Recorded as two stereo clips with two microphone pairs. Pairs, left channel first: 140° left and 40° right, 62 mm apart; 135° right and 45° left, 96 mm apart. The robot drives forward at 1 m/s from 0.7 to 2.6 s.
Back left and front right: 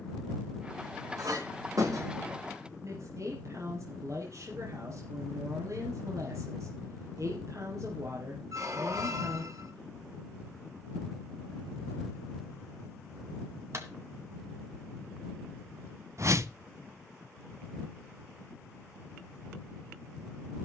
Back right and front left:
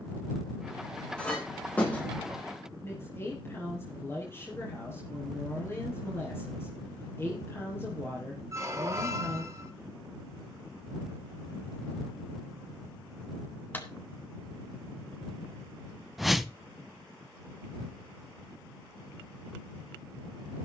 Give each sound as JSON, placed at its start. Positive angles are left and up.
{"t": 1.2, "sound": "a clink", "azimuth_deg": -55, "distance_m": 9.0}
{"t": 2.8, "sound": "a woman speaking", "azimuth_deg": -70, "distance_m": 5.0}
{"t": 8.5, "sound": "a squeak", "azimuth_deg": -10, "distance_m": 2.5}
{"t": 13.7, "sound": "a clap", "azimuth_deg": -65, "distance_m": 2.5}
{"t": 16.2, "sound": "a whoosh", "azimuth_deg": -40, "distance_m": 0.7}